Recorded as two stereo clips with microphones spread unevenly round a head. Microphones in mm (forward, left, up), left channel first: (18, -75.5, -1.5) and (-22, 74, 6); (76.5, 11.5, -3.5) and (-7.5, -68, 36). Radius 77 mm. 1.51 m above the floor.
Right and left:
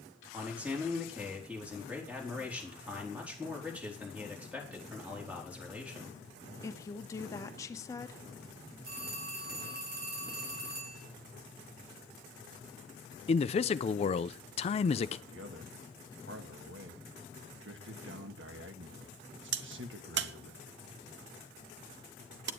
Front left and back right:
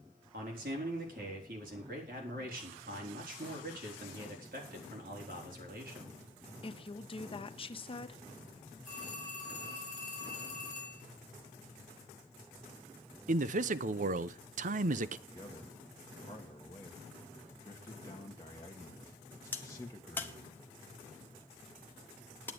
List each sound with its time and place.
0.3 s a man speaking: 175° right, 4 m
6.6 s a woman speaking: 5° right, 1.1 m
8.8 s a phone ringing: 140° left, 5 m
13.3 s a man speaking: 130° right, 0.7 m
15.3 s a man speaking: 115° left, 1.9 m
19.5 s a crack: 110° left, 0.8 m